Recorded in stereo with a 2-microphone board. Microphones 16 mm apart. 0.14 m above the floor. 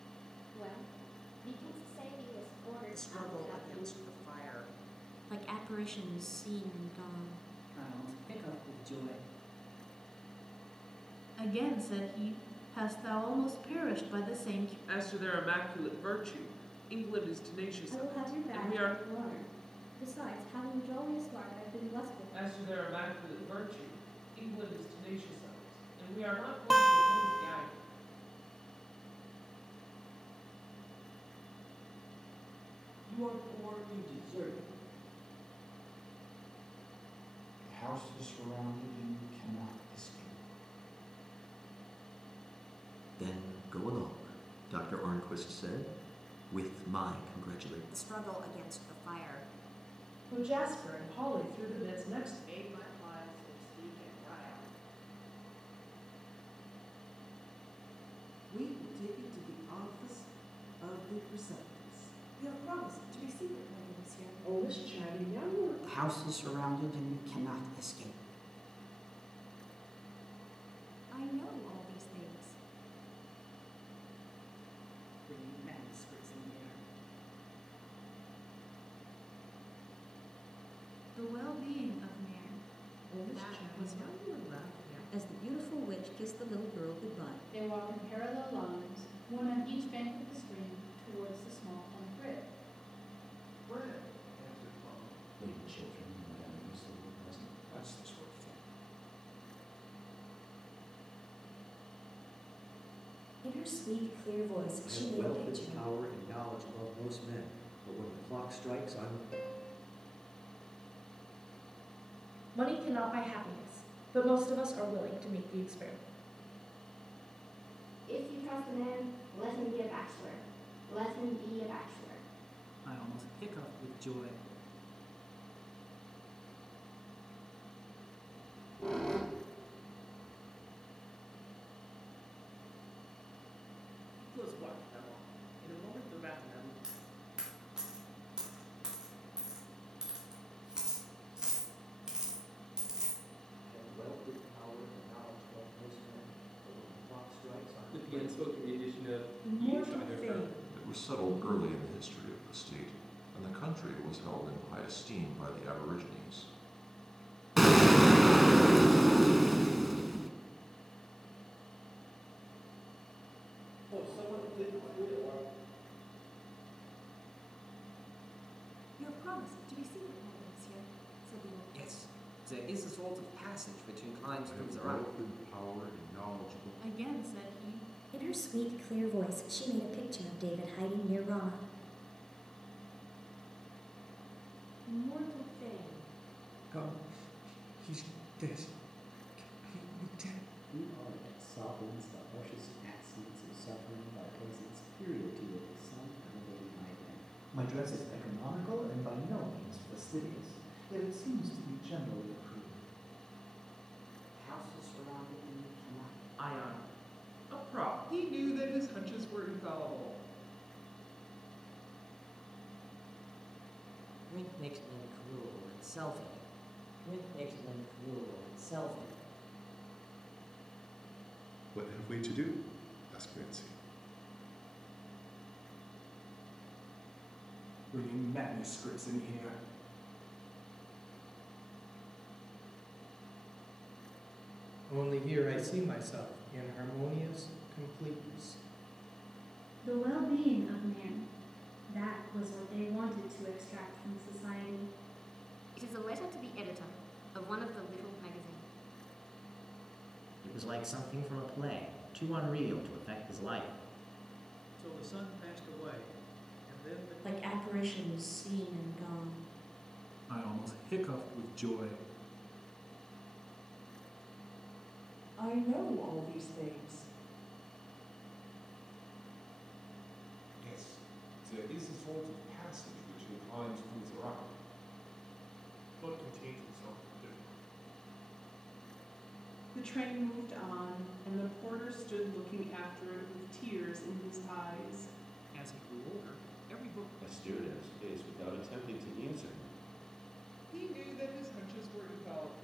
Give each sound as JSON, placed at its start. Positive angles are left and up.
{"t": 0.5, "sound": "a woman speaking", "side_deg": 60, "distance_m": 2.0}
{"t": 2.9, "sound": "a woman speaking", "side_deg": 35, "distance_m": 1.4}
{"t": 5.3, "sound": "a woman speaking", "side_deg": 30, "distance_m": 1.2}
{"t": 7.8, "sound": "a man speaking", "side_deg": -5, "distance_m": 2.5}
{"t": 11.4, "sound": "a woman speaking", "side_deg": 25, "distance_m": 1.7}
{"t": 14.9, "sound": "a woman speaking", "side_deg": 40, "distance_m": 1.5}
{"t": 17.9, "sound": "a woman speaking", "side_deg": -5, "distance_m": 2.5}
{"t": 22.3, "sound": "a woman speaking", "side_deg": -65, "distance_m": 4.5}
{"t": 26.7, "sound": "a guitar", "side_deg": -15, "distance_m": 1.3}
{"t": 33.1, "sound": "a man speaking", "side_deg": -60, "distance_m": 4.5}
{"t": 37.6, "sound": "a man speaking", "side_deg": 45, "distance_m": 3.5}
{"t": 43.2, "sound": "a man speaking", "side_deg": -15, "distance_m": 1.0}
{"t": 47.9, "sound": "a woman speaking", "side_deg": 20, "distance_m": 1.2}
{"t": 50.3, "sound": "a woman speaking", "side_deg": -65, "distance_m": 4.0}
{"t": 52.4, "sound": "a woman speaking", "side_deg": -60, "distance_m": 4.0}
{"t": 58.5, "sound": "a woman speaking", "side_deg": -30, "distance_m": 1.8}
{"t": 62.4, "sound": "a woman speaking", "side_deg": -5, "distance_m": 3.5}
{"t": 64.4, "sound": "a woman speaking", "side_deg": -60, "distance_m": 5.0}
{"t": 65.8, "sound": "a man speaking", "side_deg": -20, "distance_m": 1.8}
{"t": 71.1, "sound": "a woman speaking", "side_deg": 15, "distance_m": 1.4}
{"t": 75.3, "sound": "a man speaking", "side_deg": 40, "distance_m": 3.0}
{"t": 81.1, "sound": "a woman speaking", "side_deg": -10, "distance_m": 1.8}
{"t": 83.1, "sound": "a woman speaking", "side_deg": -15, "distance_m": 1.4}
{"t": 85.1, "sound": "a woman speaking", "side_deg": 40, "distance_m": 1.4}
{"t": 87.5, "sound": "a woman speaking", "side_deg": 35, "distance_m": 4.0}
{"t": 93.7, "sound": "a man speaking", "side_deg": 40, "distance_m": 3.5}
{"t": 95.4, "sound": "a man speaking", "side_deg": -15, "distance_m": 5.5}
{"t": 97.7, "sound": "a man speaking", "side_deg": 20, "distance_m": 3.5}
{"t": 103.4, "sound": "a woman speaking", "side_deg": 10, "distance_m": 4.0}
{"t": 104.8, "sound": "a man speaking", "side_deg": -10, "distance_m": 3.0}
{"t": 109.3, "sound": "a piano", "side_deg": 50, "distance_m": 1.0}
{"t": 112.5, "sound": "a woman speaking", "side_deg": -60, "distance_m": 2.0}
{"t": 118.1, "sound": "a woman speaking", "side_deg": 15, "distance_m": 4.0}
{"t": 122.8, "sound": "a man speaking", "side_deg": 5, "distance_m": 1.3}
{"t": 128.3, "sound": "a squeak", "side_deg": 40, "distance_m": 3.0}
{"t": 134.2, "sound": "a man speaking", "side_deg": -50, "distance_m": 2.5}
{"t": 136.8, "sound": "a dropped coin", "side_deg": -40, "distance_m": 3.5}
{"t": 143.6, "sound": "a man speaking", "side_deg": -60, "distance_m": 4.0}
{"t": 147.9, "sound": "a man speaking", "side_deg": -45, "distance_m": 2.5}
{"t": 149.4, "sound": "a woman speaking", "side_deg": 15, "distance_m": 2.5}
{"t": 150.7, "sound": "a man speaking", "side_deg": 15, "distance_m": 1.4}
{"t": 157.6, "sound": "an explosion", "side_deg": -5, "distance_m": 1.2}
{"t": 163.9, "sound": "a microwave", "side_deg": -35, "distance_m": 4.0}
{"t": 169.0, "sound": "a woman speaking", "side_deg": -15, "distance_m": 1.2}
{"t": 171.7, "sound": "a man speaking", "side_deg": -30, "distance_m": 1.6}
{"t": 174.5, "sound": "a man speaking", "side_deg": 25, "distance_m": 1.4}
{"t": 176.8, "sound": "a woman speaking", "side_deg": -20, "distance_m": 1.2}
{"t": 178.1, "sound": "a woman speaking", "side_deg": 5, "distance_m": 2.5}
{"t": 184.9, "sound": "a woman speaking", "side_deg": 25, "distance_m": 2.0}
{"t": 186.7, "sound": "a man speaking", "side_deg": -55, "distance_m": 2.5}
{"t": 190.7, "sound": "a man speaking", "side_deg": 40, "distance_m": 2.5}
{"t": 197.5, "sound": "a man speaking", "side_deg": -35, "distance_m": 5.0}
{"t": 204.3, "sound": "a man speaking", "side_deg": -5, "distance_m": 4.5}
{"t": 206.4, "sound": "a man speaking", "side_deg": -15, "distance_m": 2.0}
{"t": 208.1, "sound": "a woman speaking", "side_deg": 5, "distance_m": 1.7}
{"t": 214.3, "sound": "a man speaking", "side_deg": -30, "distance_m": 1.3}
{"t": 217.1, "sound": "a man speaking", "side_deg": -25, "distance_m": 4.0}
{"t": 221.8, "sound": "a man speaking", "side_deg": 40, "distance_m": 2.0}
{"t": 227.9, "sound": "a man speaking", "side_deg": -15, "distance_m": 3.5}
{"t": 234.9, "sound": "a man speaking", "side_deg": -10, "distance_m": 2.5}
{"t": 239.8, "sound": "a woman speaking", "side_deg": -50, "distance_m": 1.7}
{"t": 245.8, "sound": "a woman speaking", "side_deg": 30, "distance_m": 1.1}
{"t": 250.4, "sound": "a man speaking", "side_deg": -35, "distance_m": 1.8}
{"t": 254.8, "sound": "a man speaking", "side_deg": 20, "distance_m": 1.8}
{"t": 257.2, "sound": "a woman speaking", "side_deg": 10, "distance_m": 3.0}
{"t": 260.3, "sound": "a man speaking", "side_deg": 0, "distance_m": 1.2}
{"t": 265.4, "sound": "a woman speaking", "side_deg": 5, "distance_m": 4.5}
{"t": 270.6, "sound": "a man speaking", "side_deg": -45, "distance_m": 4.5}
{"t": 276.0, "sound": "a man speaking", "side_deg": -55, "distance_m": 3.5}
{"t": 279.8, "sound": "a woman speaking", "side_deg": 55, "distance_m": 3.0}
{"t": 285.5, "sound": "a man speaking", "side_deg": 20, "distance_m": 1.1}
{"t": 287.2, "sound": "a man speaking", "side_deg": -45, "distance_m": 3.0}
{"t": 290.7, "sound": "a woman speaking", "side_deg": 10, "distance_m": 2.5}